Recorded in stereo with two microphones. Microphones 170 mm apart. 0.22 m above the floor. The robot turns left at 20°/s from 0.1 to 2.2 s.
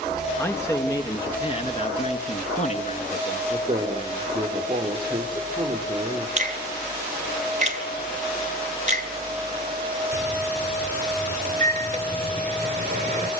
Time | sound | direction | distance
0.4 | a man speaking | 165° left | 3 m
3.5 | a man speaking | 25° right (ahead or behind) | 5 m
6.4 | a finger snap | 45° right (ahead or behind) | 3.5 m
10.1 | a microwave | 40° right (ahead or behind) | 3.5 m